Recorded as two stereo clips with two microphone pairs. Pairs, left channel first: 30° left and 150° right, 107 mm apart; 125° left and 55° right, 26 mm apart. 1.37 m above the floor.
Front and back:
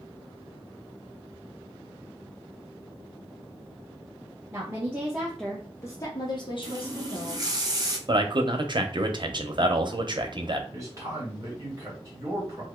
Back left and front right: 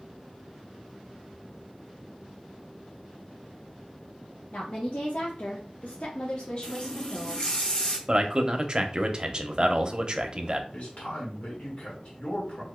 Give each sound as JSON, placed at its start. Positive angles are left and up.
{"t": 4.5, "sound": "a woman speaking", "azimuth_deg": 145, "distance_m": 0.9}
{"t": 6.6, "sound": "a running tap", "azimuth_deg": 165, "distance_m": 0.9}
{"t": 8.1, "sound": "a man speaking", "azimuth_deg": -110, "distance_m": 0.6}
{"t": 10.7, "sound": "a man speaking", "azimuth_deg": 150, "distance_m": 1.8}